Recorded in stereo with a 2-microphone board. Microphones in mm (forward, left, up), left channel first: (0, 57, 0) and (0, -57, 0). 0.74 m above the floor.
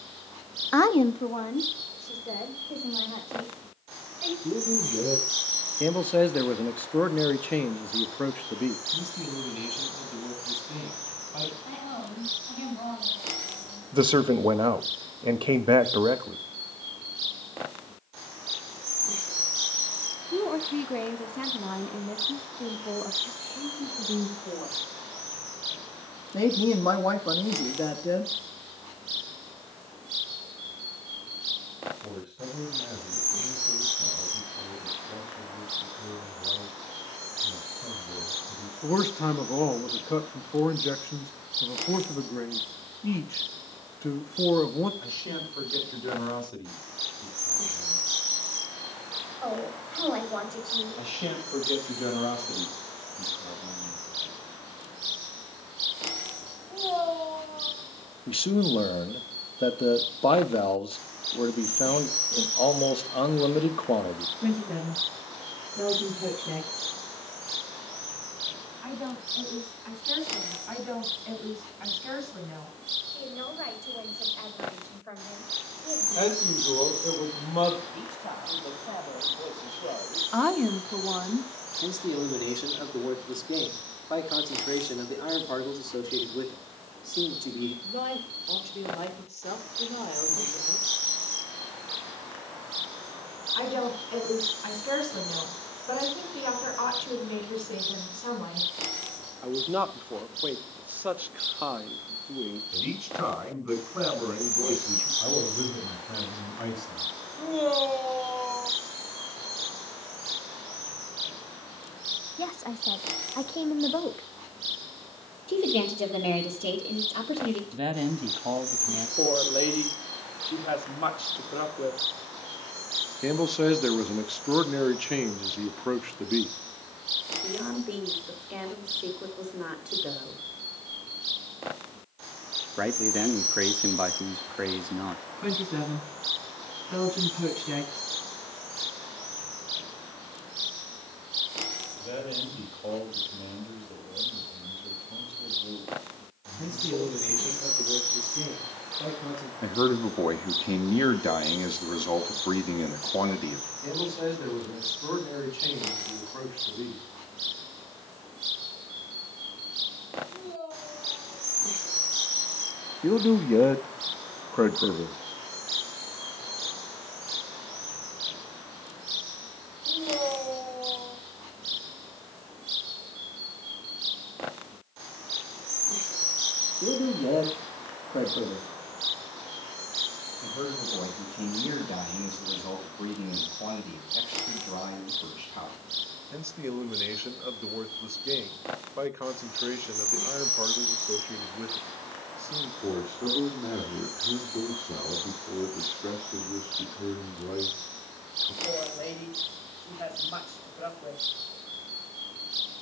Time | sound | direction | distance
0.7 | a woman speaking | 15° left (ahead or behind) | 0.5 m
4.4 | a man speaking | 10° right (ahead or behind) | 8 m
5.8 | a man speaking | 15° left (ahead or behind) | 0.6 m
8.9 | a man speaking | 75° left (ahead or behind) | 5 m
11.7 | a woman speaking | 85° left | 5 m
13.9 | a man speaking | 45° right (ahead or behind) | 0.6 m
20.3 | a woman speaking | 15° left (ahead or behind) | 1.1 m
23.4 | a woman speaking | 55° left (ahead or behind) | 3.5 m
26.3 | a woman speaking | 30° left (ahead or behind) | 1.1 m
32.0 | a man speaking | 10° right (ahead or behind) | 2.5 m
38.8 | a man speaking | 30° left (ahead or behind) | 0.7 m
45.0 | a man speaking | 40° left (ahead or behind) | 2.5 m
49.4 | a woman speaking | 5° left (ahead or behind) | 3.5 m
51.0 | a man speaking | 65° left (ahead or behind) | 3 m
56.7 | a man speaking | 25° left (ahead or behind) | 6 m
58.3 | a man speaking | 55° left (ahead or behind) | 0.8 m
64.4 | a woman speaking | 5° right (ahead or behind) | 7 m
68.8 | a woman speaking | centre (ahead or behind) | 7 m
70.7 | a woman speaking | centre (ahead or behind) | 6 m
73.1 | a woman speaking | 30° left (ahead or behind) | 3.5 m
76.2 | a man speaking | 55° left (ahead or behind) | 3.5 m
77.9 | a man speaking | 80° left | 3.5 m
80.3 | a woman speaking | 5° left (ahead or behind) | 1.0 m
81.8 | a man speaking | 35° left (ahead or behind) | 1.9 m
87.8 | a woman speaking | 70° left (ahead or behind) | 2 m
93.5 | a woman speaking | 40° left (ahead or behind) | 6 m
99.4 | a man speaking | 15° right (ahead or behind) | 0.6 m
102.7 | a man speaking | 5° right (ahead or behind) | 4 m
105.2 | a man speaking | 35° left (ahead or behind) | 2.5 m
107.4 | a man speaking | 10° left (ahead or behind) | 1.9 m
112.4 | a woman speaking | 30° left (ahead or behind) | 0.5 m
115.5 | a woman speaking | 55° left (ahead or behind) | 2 m
117.7 | a man speaking | 40° right (ahead or behind) | 0.8 m
119.2 | a woman speaking | 50° left (ahead or behind) | 1.7 m
123.2 | a man speaking | centre (ahead or behind) | 0.7 m
127.4 | a woman speaking | 10° right (ahead or behind) | 1.5 m
132.8 | a man speaking | 10° right (ahead or behind) | 0.5 m
135.4 | a woman speaking | centre (ahead or behind) | 8 m
142.0 | a man speaking | 70° left (ahead or behind) | 4 m
146.6 | a man speaking | 15° left (ahead or behind) | 8.5 m
149.6 | a man speaking | 40° left (ahead or behind) | 1.0 m
153.8 | a man speaking | 25° left (ahead or behind) | 6.5 m
160.3 | a man speaking | 35° left (ahead or behind) | 6 m
163.0 | a man speaking | 20° left (ahead or behind) | 0.5 m
169.9 | a man speaking | 20° left (ahead or behind) | 5 m
176.8 | a man speaking | 55° left (ahead or behind) | 1.6 m
180.4 | a man speaking | 80° left | 3 m
186.3 | a man speaking | 25° right (ahead or behind) | 0.8 m
192.8 | a man speaking | 30° left (ahead or behind) | 1.8 m
198.6 | a woman speaking | 25° left (ahead or behind) | 3.5 m